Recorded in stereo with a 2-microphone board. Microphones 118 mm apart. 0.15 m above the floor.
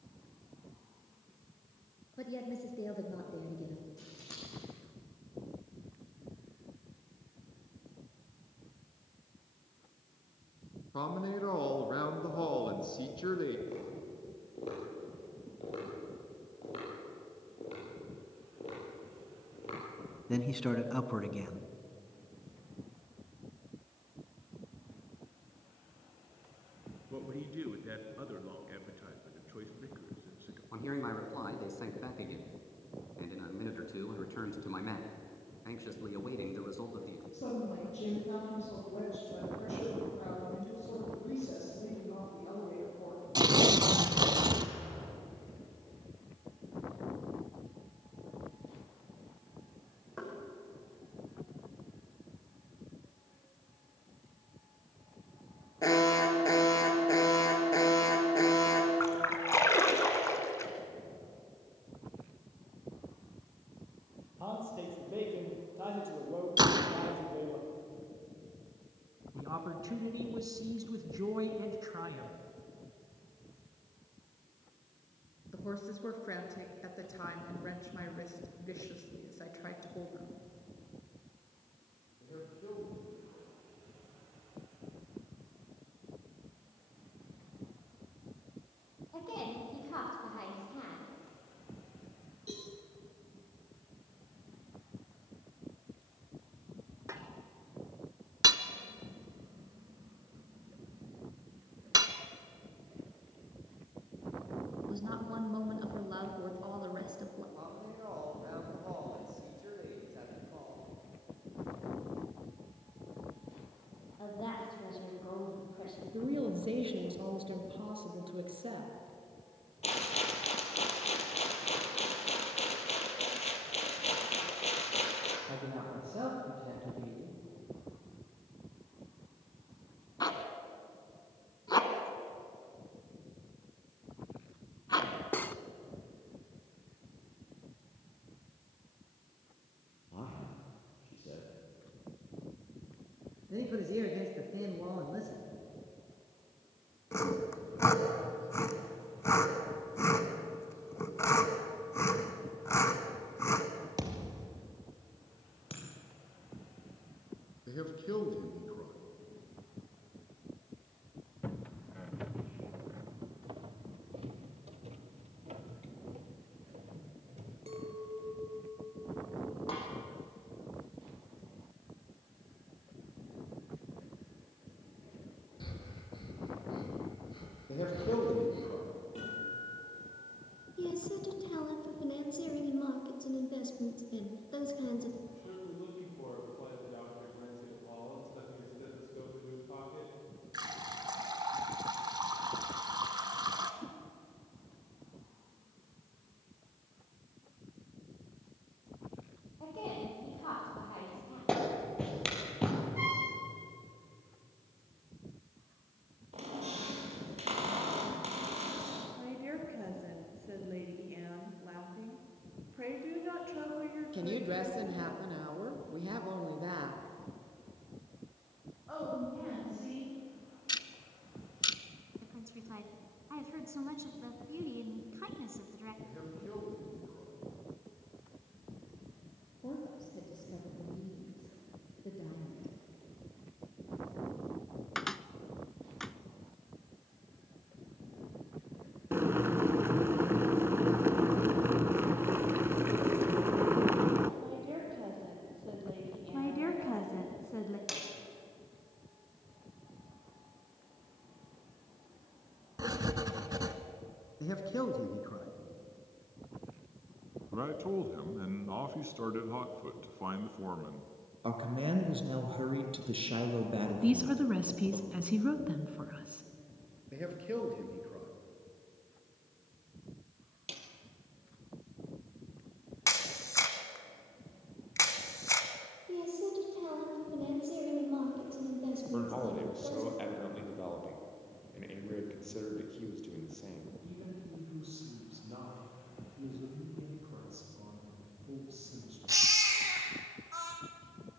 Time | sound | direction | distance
2.2 | a woman speaking | 30° left (ahead or behind) | 2.5 m
4.0 | scissors | 35° left (ahead or behind) | 8.5 m
10.9 | a woman speaking | 45° left (ahead or behind) | 1.7 m
13.7 | tapping | 70° left (ahead or behind) | 9.5 m
20.3 | a man speaking | 5° left (ahead or behind) | 1.1 m
27.1 | a man speaking | 20° right (ahead or behind) | 1.8 m
30.7 | a man speaking | 30° left (ahead or behind) | 1.8 m
37.3 | a woman speaking | 75° left (ahead or behind) | 6.5 m
43.4 | tearing paper | 40° right (ahead or behind) | 0.9 m
50.2 | knocking | 10° left (ahead or behind) | 7.5 m
55.8 | an alarm | 30° left (ahead or behind) | 2.5 m
59.0 | a splash | 25° left (ahead or behind) | 1.8 m
64.4 | a man speaking | 20° right (ahead or behind) | 5.5 m
66.6 | a gunshot | 40° right (ahead or behind) | 0.8 m
69.3 | a man speaking | 35° right (ahead or behind) | 1.9 m
75.5 | a woman speaking | 25° left (ahead or behind) | 2.5 m
82.2 | a man speaking | 50° left (ahead or behind) | 10 m
89.1 | a woman speaking | 35° left (ahead or behind) | 7 m
92.5 | a cowbell | 85° right | 9 m
97.1 | a snare drum | 25° right (ahead or behind) | 1.7 m
98.4 | hammering | 35° right (ahead or behind) | 0.8 m
104.9 | a woman speaking | 40° right (ahead or behind) | 2.5 m
107.5 | a woman speaking | 35° right (ahead or behind) | 6.5 m
114.2 | a woman speaking | 45° left (ahead or behind) | 6.5 m
116.1 | a woman speaking | 55° right (ahead or behind) | 3 m
119.8 | a rattle | 70° left (ahead or behind) | 2.5 m
125.5 | a man speaking | 55° right (ahead or behind) | 4 m
130.2 | a zipper | 35° left (ahead or behind) | 1.5 m
135.3 | cutlery clinking | 15° left (ahead or behind) | 0.6 m
140.1 | a man speaking | 65° left (ahead or behind) | 2.5 m
143.5 | a man speaking | 30° right (ahead or behind) | 1.9 m
147.1 | sawing | 25° left (ahead or behind) | 1.4 m
154.0 | a thud | 35° right (ahead or behind) | 1.7 m
155.7 | a dropped coin | 55° left (ahead or behind) | 3 m
157.7 | a man speaking | 40° left (ahead or behind) | 2.5 m
161.4 | footsteps | 20° left (ahead or behind) | 1.1 m
167.7 | a clink | 65° right (ahead or behind) | 1.5 m
169.7 | a snare drum | 55° left (ahead or behind) | 5 m
175.6 | breathing | 45° left (ahead or behind) | 3 m
177.7 | a man speaking | 60° left (ahead or behind) | 5.5 m
179.2 | a guitar | 70° left (ahead or behind) | 8.5 m
180.8 | a woman speaking | 45° left (ahead or behind) | 2.5 m
185.3 | a man speaking | 80° left | 7 m
190.5 | a running tap | 40° right (ahead or behind) | 1.2 m
193.8 | a whoosh | 5° right (ahead or behind) | 1.8 m
199.6 | a woman speaking | 50° left (ahead or behind) | 8 m
201.5 | a clap | 5° left (ahead or behind) | 4.5 m
203.0 | a violin | 20° right (ahead or behind) | 9.5 m
206.3 | a squeak | 70° right (ahead or behind) | 5 m
209.2 | a woman speaking | 25° right (ahead or behind) | 3.5 m
214.1 | a woman speaking | 50° right (ahead or behind) | 1.9 m
218.9 | a woman speaking | 5° right (ahead or behind) | 8.5 m
220.7 | ticking | 40° left (ahead or behind) | 0.5 m
222.2 | a woman speaking | 25° right (ahead or behind) | 1.9 m
226.0 | a man speaking | 10° left (ahead or behind) | 9.5 m
229.6 | a woman speaking | 40° left (ahead or behind) | 3 m
234.9 | a cupboard door | 5° left (ahead or behind) | 0.5 m
239.1 | boiling | 20° right (ahead or behind) | 0.7 m
244.4 | a woman speaking | 45° right (ahead or behind) | 5.5 m
246.3 | a woman speaking | 25° left (ahead or behind) | 1.5 m
247.9 | a snare drum | 5° right (ahead or behind) | 4.5 m
252.8 | writing | 35° right (ahead or behind) | 1.1 m
254.4 | a man speaking | 35° left (ahead or behind) | 1.3 m
257.5 | a man speaking | 25° right (ahead or behind) | 1.0 m
261.4 | a man speaking | 55° right (ahead or behind) | 2.5 m
264.0 | a woman speaking | 15° right (ahead or behind) | 1.3 m
267.1 | a man speaking | 15° right (ahead or behind) | 3 m
270.7 | a snare drum | 70° right (ahead or behind) | 2 m
273.1 | a camera shutter | 25° left (ahead or behind) | 1.6 m
276.1 | a woman speaking | 55° right (ahead or behind) | 7 m
279.1 | a man speaking | 5° left (ahead or behind) | 3 m
284.0 | a man speaking | 70° right (ahead or behind) | 6.5 m
289.3 | a baby crying | 30° right (ahead or behind) | 3.5 m